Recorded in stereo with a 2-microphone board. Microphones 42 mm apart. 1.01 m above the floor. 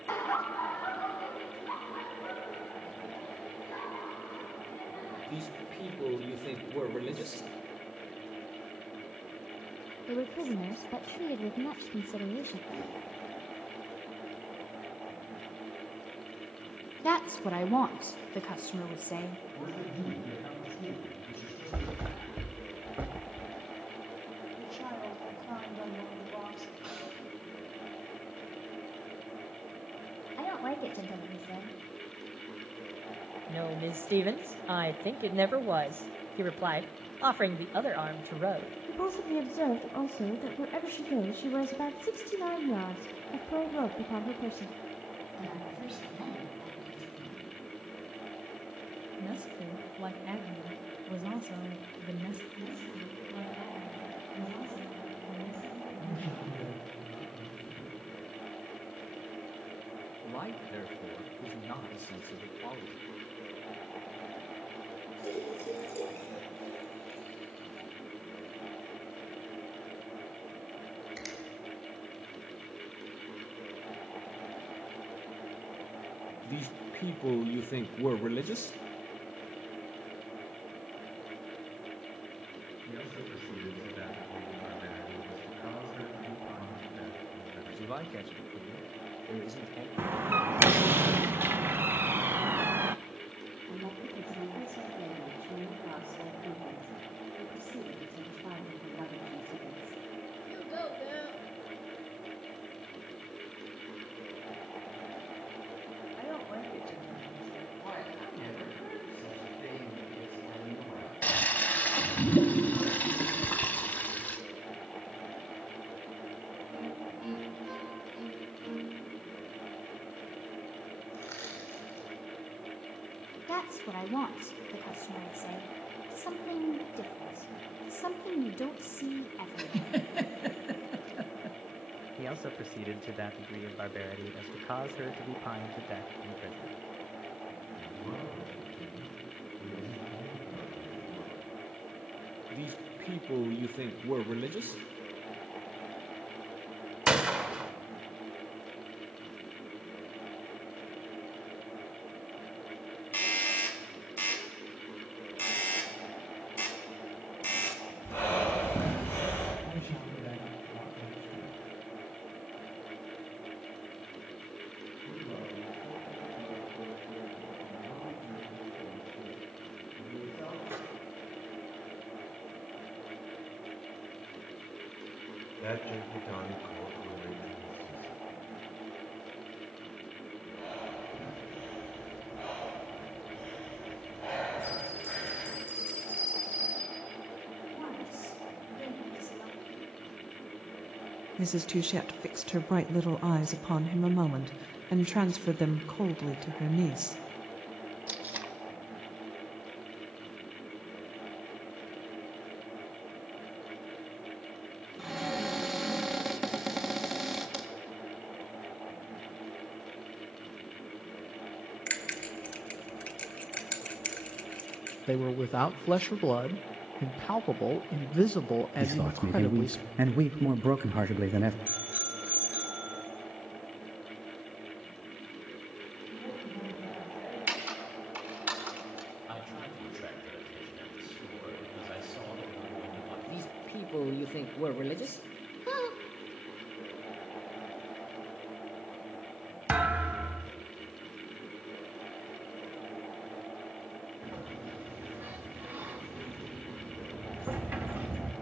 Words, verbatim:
These people, you think, were religious? They were prisoners, but treated with much consideration. That's what I want, the customer would say. The child had climbed on one of the boxes. I don't like it, gentlemen, he said. No, Miss Stevens, I think it never was, he replied, offering the other arm to Rose. You possibly observed also that wherever she goes, she wears about sixty-nine yards of pearl rope upon her person. And I first then Nestler, like Agnew, was also the nest. Nestler, like Agnew, was also the messenger of Light, therefore, is not a sensible quality. These people, you think, were religious? He also proceeded to advocate the barbarity was to cause her to be fined to death and very... As if I catch it a pretty, there isn't any... And that pretty self-possessed lady, showing across her improvements, who proceeded to take charge of her luggage and tickets. You go, girl! I don't like it, gentlemen, he said. Why, I never heard of such a thing, he exclaimed. Well... That's what I want, the customer would say. Something different. Something you don't see everywhere. He also proceeded to that degree of barbarity as to cause her to be pined to death in prison. You are right, gentlemen. There isn't any darkness to look. These people, you think, were religious? I shall then walk next time. Meanwhile, the inspector of the car approached Joseph and calmly turned his face straight. And yourself? That gently done called to a great consistency. Once, ladies like you. Missus Touchette fixed her bright little eyes upon him a moment, and transferred them coldly to her niece. They were without flesh or blood, impalpable, invisible, and incredibly... Weep, and weep more broken-heartedly than ever. I tried to attract their attention at the store because I saw that one of the boxes... These people, you think, were religious?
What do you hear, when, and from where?
0.1 s laughter: 60° left (ahead or behind), 0.8 m; by 5.2 s 65° left (ahead or behind), 8.5 m
5.3 s a man speaking: 10° right (ahead or behind), 3 m
10.1 s a woman speaking: 60° left (ahead or behind), 0.6 m
12.7 s a whoosh: 5° right (ahead or behind), 9 m
17.0 s a woman speaking: 45° left (ahead or behind), 1.0 m
19.6 s a man speaking: 80° left, 8 m
21.7 s a thud: 50° right (ahead or behind), 1.3 m
24.6 s a woman speaking: 5° right (ahead or behind), 3 m
26.8 s a snare drum: 15° right (ahead or behind), 9 m
30.4 s a woman speaking: 70° left (ahead or behind), 2.0 m
33.5 s a woman speaking: 65° right (ahead or behind), 0.6 m
38.9 s a woman speaking: 70° left (ahead or behind), 0.9 m
45.4 s a woman speaking: 10° right (ahead or behind), 7 m
49.2 s a woman speaking: 30° right (ahead or behind), 1.6 m
52.5 s a woman speaking: 20° left (ahead or behind), 10 m
56.0 s a man speaking: 60° left (ahead or behind), 7 m
60.2 s a man speaking: 50° left (ahead or behind), 1.4 m
65.2 s a splash: 85° left, 6.5 m
71.2 s a finger snap: centre (ahead or behind), 3 m
76.5 s a man speaking: 60° left (ahead or behind), 0.9 m
82.9 s a man speaking: 20° right (ahead or behind), 7.5 m
87.7 s a man speaking: 5° right (ahead or behind), 1.3 m
90.0 s a door slam: 60° right (ahead or behind), 0.5 m
93.7 s a woman speaking: 55° right (ahead or behind), 2 m
100.5 s a child speaking: 35° left (ahead or behind), 1.3 m
106.2 s a woman speaking: 30° left (ahead or behind), 2.5 m
107.8 s a woman speaking: 50° left (ahead or behind), 7.5 m
111.2 s a toilet flushing: 45° left (ahead or behind), 1.1 m
116.7 s a violin: 5° right (ahead or behind), 4.5 m
121.1 s crushing: 80° left, 4 m
123.5 s a woman speaking: 70° left (ahead or behind), 1.1 m
129.6 s a giggle: 5° left (ahead or behind), 1.3 m
132.2 s a man speaking: 30° right (ahead or behind), 0.7 m
137.8 s a man speaking: 25° left (ahead or behind), 8 m
142.5 s a man speaking: 50° right (ahead or behind), 1.1 m
147.1 s a gunshot: 25° right (ahead or behind), 1.6 m
153.1 s a doorbell: 55° left (ahead or behind), 2 m
158.1 s breathing: 70° left (ahead or behind), 6.5 m
159.6 s a man speaking: 70° left (ahead or behind), 6 m
165.1 s a man speaking: 75° left (ahead or behind), 8 m
170.7 s a microwave: 80° right, 2.5 m
175.6 s a man speaking: 50° left (ahead or behind), 3 m
180.5 s breathing: 30° left (ahead or behind), 6.5 m
184.6 s a bell: 55° left (ahead or behind), 7 m
187.7 s a woman speaking: 80° left, 5 m
191.4 s a woman speaking: 20° right (ahead or behind), 0.7 m
198.1 s tape being pulled: 45° right (ahead or behind), 0.9 m
205.0 s a cupboard door: 5° right (ahead or behind), 2.0 m
211.9 s a bell: 35° left (ahead or behind), 1.3 m
215.1 s a man speaking: 30° left (ahead or behind), 0.5 m
218.8 s a man speaking: 70° right (ahead or behind), 0.8 m
221.7 s a bicycle bell: 35° right (ahead or behind), 4 m
226.1 s a woman speaking: 40° left (ahead or behind), 8 m
227.5 s typing on a keyboard: 45° right (ahead or behind), 3.5 m
229.3 s a man speaking: 15° right (ahead or behind), 6.5 m
233.3 s a man speaking: 60° left (ahead or behind), 1.0 m
235.7 s a squeak: 25° left (ahead or behind), 1.1 m
239.7 s a thud: 40° right (ahead or behind), 1.3 m
244.2 s a sliding door: 55° right (ahead or behind), 1.8 m